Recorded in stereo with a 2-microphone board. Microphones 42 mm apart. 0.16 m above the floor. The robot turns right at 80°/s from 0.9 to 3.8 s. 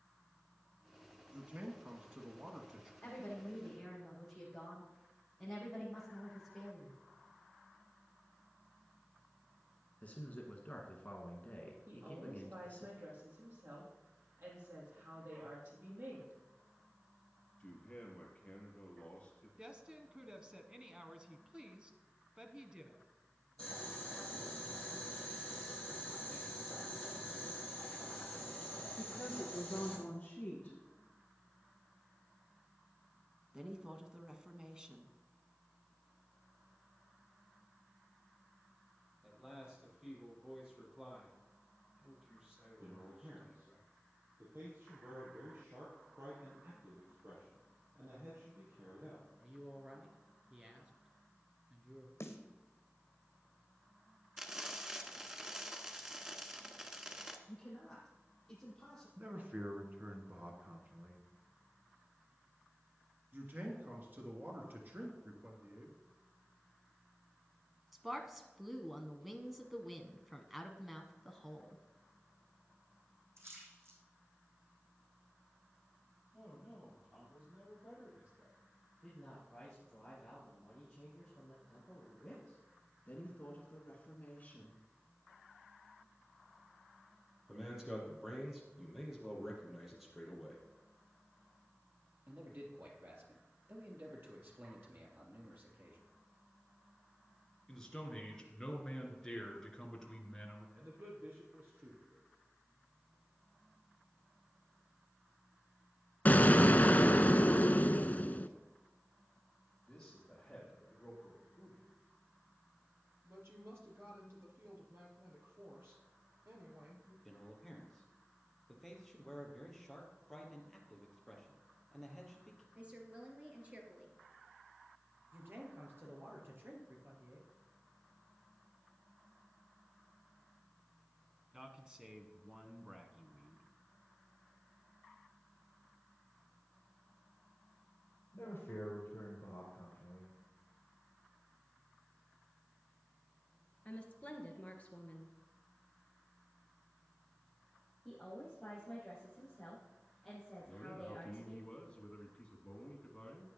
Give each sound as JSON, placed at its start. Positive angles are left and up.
{"t": 1.3, "sound": "a man speaking", "side_deg": -20, "distance_m": 1.4}
{"t": 3.0, "sound": "a woman speaking", "azimuth_deg": 120, "distance_m": 7.0}
{"t": 10.0, "sound": "a man speaking", "side_deg": 35, "distance_m": 1.4}
{"t": 11.9, "sound": "a woman speaking", "side_deg": -70, "distance_m": 7.0}
{"t": 17.6, "sound": "a man speaking", "side_deg": 25, "distance_m": 4.0}
{"t": 19.6, "sound": "a woman speaking", "side_deg": -20, "distance_m": 1.1}
{"t": 23.6, "sound": "boiling", "side_deg": 15, "distance_m": 5.5}
{"t": 29.0, "sound": "a woman speaking", "side_deg": 30, "distance_m": 4.0}
{"t": 33.5, "sound": "a woman speaking", "side_deg": -20, "distance_m": 1.3}
{"t": 39.2, "sound": "a man speaking", "side_deg": -15, "distance_m": 5.0}
{"t": 42.8, "sound": "a man speaking", "side_deg": -70, "distance_m": 4.5}
{"t": 49.4, "sound": "a man speaking", "side_deg": -20, "distance_m": 2.0}
{"t": 52.2, "sound": "a snare drum", "side_deg": 85, "distance_m": 1.9}
{"t": 54.4, "sound": "frying", "side_deg": -15, "distance_m": 1.3}
{"t": 57.5, "sound": "a man speaking", "side_deg": 15, "distance_m": 5.5}
{"t": 59.2, "sound": "a man speaking", "side_deg": -40, "distance_m": 1.9}
{"t": 63.3, "sound": "a man speaking", "side_deg": -45, "distance_m": 2.5}
{"t": 67.9, "sound": "a woman speaking", "side_deg": -5, "distance_m": 1.1}
{"t": 73.4, "sound": "a splash", "side_deg": -70, "distance_m": 4.0}
{"t": 76.3, "sound": "a man speaking", "side_deg": -25, "distance_m": 5.5}
{"t": 79.0, "sound": "a man speaking", "side_deg": 5, "distance_m": 5.0}
{"t": 83.1, "sound": "a woman speaking", "side_deg": 40, "distance_m": 1.9}
{"t": 87.5, "sound": "a man speaking", "side_deg": -5, "distance_m": 4.5}
{"t": 92.3, "sound": "a man speaking", "side_deg": -60, "distance_m": 3.5}
{"t": 97.7, "sound": "a man speaking", "side_deg": 10, "distance_m": 3.0}
{"t": 100.8, "sound": "a man speaking", "side_deg": -55, "distance_m": 2.5}
{"t": 106.2, "sound": "an explosion", "side_deg": 40, "distance_m": 0.6}
{"t": 109.8, "sound": "a man speaking", "side_deg": 15, "distance_m": 6.5}
{"t": 113.2, "sound": "a woman speaking", "side_deg": -65, "distance_m": 4.0}
{"t": 117.2, "sound": "a man speaking", "side_deg": 5, "distance_m": 3.0}
{"t": 122.8, "sound": "a woman speaking", "side_deg": -30, "distance_m": 3.0}
{"t": 125.3, "sound": "a man speaking", "side_deg": -55, "distance_m": 3.0}
{"t": 131.5, "sound": "a man speaking", "side_deg": -20, "distance_m": 1.5}
{"t": 138.3, "sound": "a man speaking", "side_deg": 60, "distance_m": 4.0}
{"t": 143.8, "sound": "a woman speaking", "side_deg": 30, "distance_m": 2.5}
{"t": 148.1, "sound": "a woman speaking", "side_deg": 5, "distance_m": 4.0}
{"t": 150.6, "sound": "a man speaking", "side_deg": 25, "distance_m": 1.4}